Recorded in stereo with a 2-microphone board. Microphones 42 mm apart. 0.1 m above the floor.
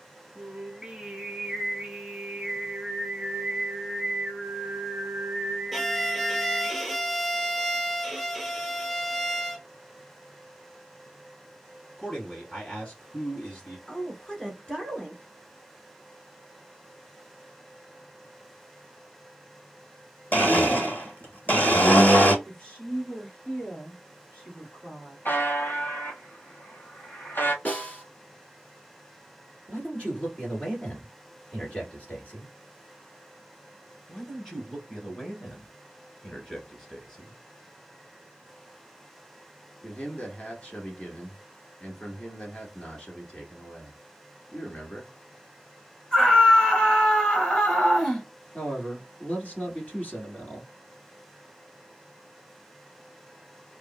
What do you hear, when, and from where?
0.3 s singing: 15° right (ahead or behind), 0.5 m
5.7 s a violin: 5° left (ahead or behind), 0.6 m
12.0 s a man speaking: 35° left (ahead or behind), 2 m
13.9 s a woman speaking: 20° left (ahead or behind), 1.3 m
20.3 s a blender: 40° left (ahead or behind), 0.9 m
22.4 s a woman speaking: 30° left (ahead or behind), 2.0 m
25.2 s a buzzer: 55° left (ahead or behind), 0.8 m
27.6 s a snare drum: 45° left (ahead or behind), 1.7 m
29.7 s a man speaking: 35° left (ahead or behind), 1.6 m
34.1 s a man speaking: 15° left (ahead or behind), 1.3 m
39.8 s a man speaking: 30° left (ahead or behind), 1.2 m
46.1 s a scream: 15° left (ahead or behind), 1.3 m
48.5 s a man speaking: 40° left (ahead or behind), 1.4 m